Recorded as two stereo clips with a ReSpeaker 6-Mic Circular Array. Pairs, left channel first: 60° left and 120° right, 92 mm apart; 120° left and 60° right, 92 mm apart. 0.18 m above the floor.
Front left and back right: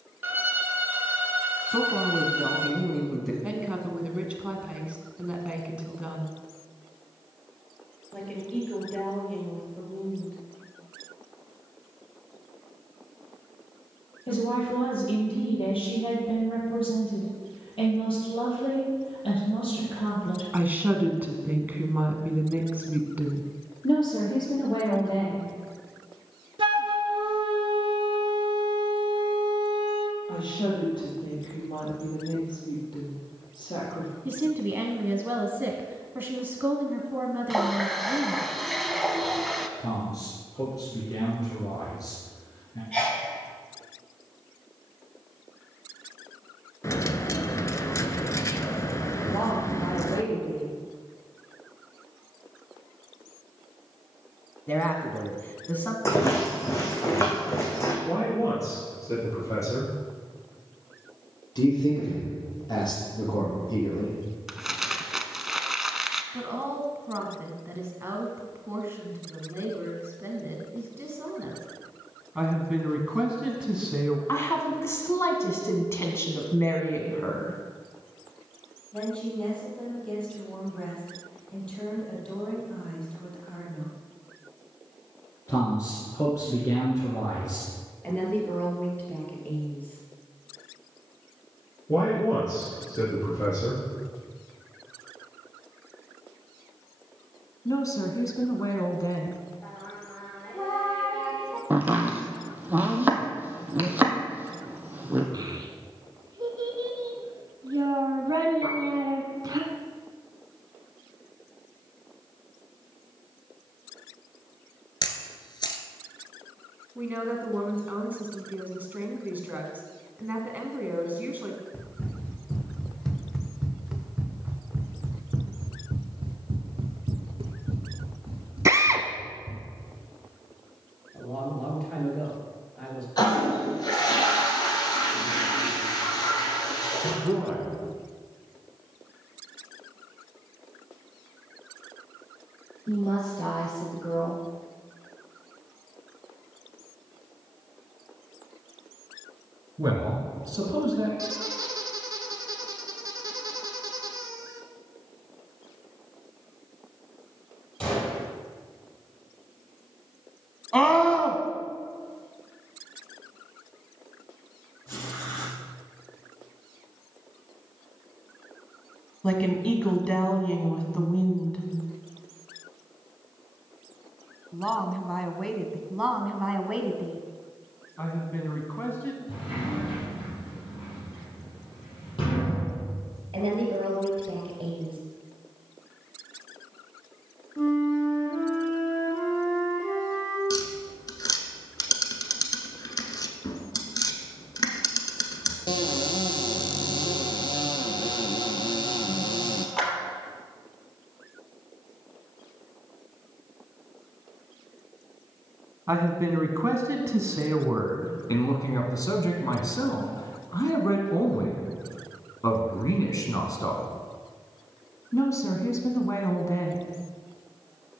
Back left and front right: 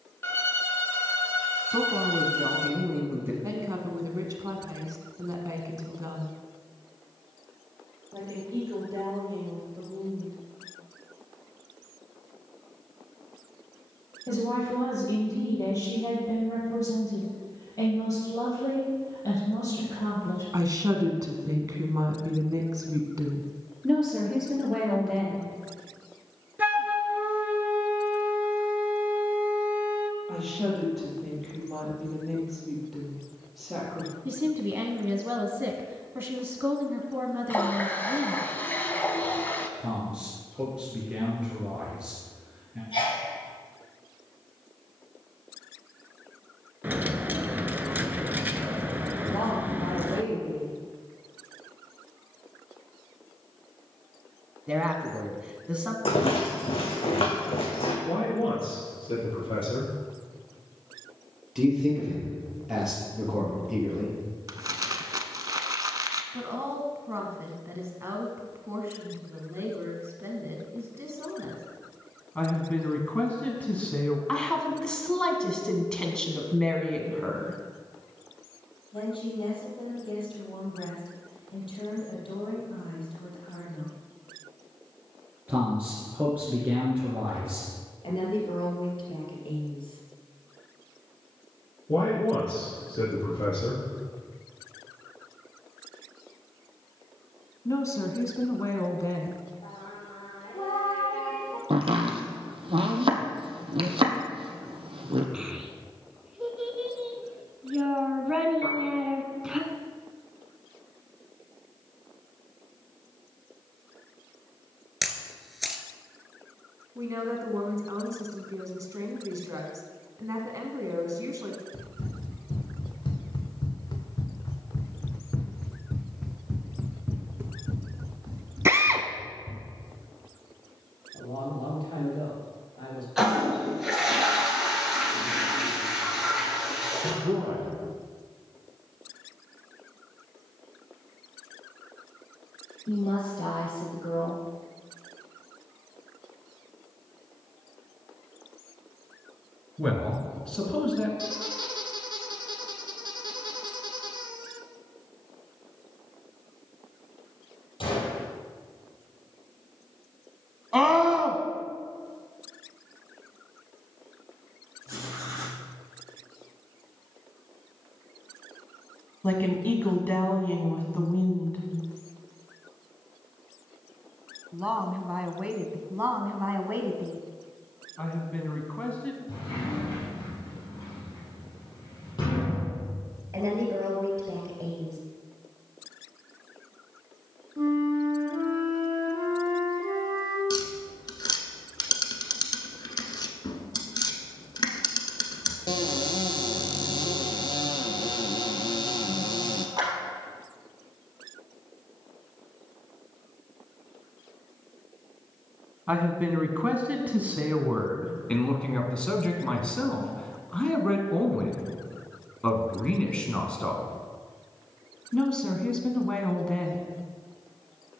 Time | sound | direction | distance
0.2 | a violin | 175° left | 0.8 m
1.7 | a man speaking | 25° right | 1.2 m
3.4 | a woman speaking | 50° right | 1.5 m
8.1 | a woman speaking | 15° right | 3.5 m
14.3 | a woman speaking | 70° left | 4.5 m
20.5 | a woman speaking | 60° right | 1.3 m
23.8 | a woman speaking | 25° left | 4 m
26.6 | a flute | 130° right | 1.0 m
30.3 | a woman speaking | 30° left | 3.5 m
34.2 | a woman speaking | 85° right | 1.1 m
37.5 | a running tap | 145° left | 0.7 m
39.8 | a man speaking | 15° left | 2.5 m
42.9 | a sneeze | 135° left | 5 m
46.8 | a dropped coin | 5° left | 0.5 m
49.2 | a woman speaking | 95° left | 4 m
54.7 | a man speaking | 5° left | 1.3 m
56.0 | a rattle | 120° left | 2 m
58.1 | a man speaking | 115° left | 4.5 m
61.5 | a man speaking | 25° left | 3.5 m
64.5 | crumpling | 35° right | 0.7 m
66.3 | a woman speaking | 85° right | 1.6 m
72.3 | a man speaking | 170° left | 1.2 m
74.3 | a woman speaking | 50° left | 1.7 m
78.9 | a woman speaking | 140° left | 5 m
85.5 | a man speaking | 10° left | 2 m
88.0 | a woman speaking | 130° left | 3.5 m
91.9 | a man speaking | 110° left | 3.5 m
97.7 | a woman speaking | 85° left | 1.5 m
99.6 | singing | 135° left | 4.5 m
101.7 | chopping | 50° right | 1.3 m
105.3 | a child speaking | 140° right | 1.2 m
108.6 | a piano | 65° left | 4 m
115.0 | a camera shutter | 30° left | 0.9 m
117.0 | a woman speaking | 60° right | 1.5 m
121.7 | running footsteps | 135° left | 2.5 m
128.7 | a drill | 95° right | 0.8 m
131.1 | a man speaking | 140° left | 3.5 m
133.2 | a toilet flushing | 25° left | 2.5 m
137.2 | a man speaking | 40° right | 2 m
142.9 | a woman speaking | 105° left | 4.5 m
149.8 | a man speaking | 160° right | 2.5 m
151.2 | a squeak | 80° right | 1.3 m
157.8 | a gunshot | 140° left | 4.5 m
160.7 | a scream | 5° left | 1.0 m
164.9 | writing | 5° right | 3.5 m
169.2 | a woman speaking | 115° left | 1.6 m
174.5 | a woman speaking | 15° right | 1.0 m
175.9 | a woman speaking | 55° right | 1.0 m
178.0 | a man speaking | 75° left | 1.6 m
179.3 | a sliding door | 80° left | 4.5 m
183.3 | a woman speaking | 105° right | 3 m
187.6 | a flute | 10° right | 3 m
190.5 | tapping | 95° left | 0.9 m
195.7 | a cupboard door | 90° left | 0.9 m
199.8 | a clap | 20° right | 3 m
205.9 | a man speaking | 115° right | 1.2 m
208.3 | a man speaking | 45° left | 1.8 m
215.1 | a woman speaking | 45° left | 1.4 m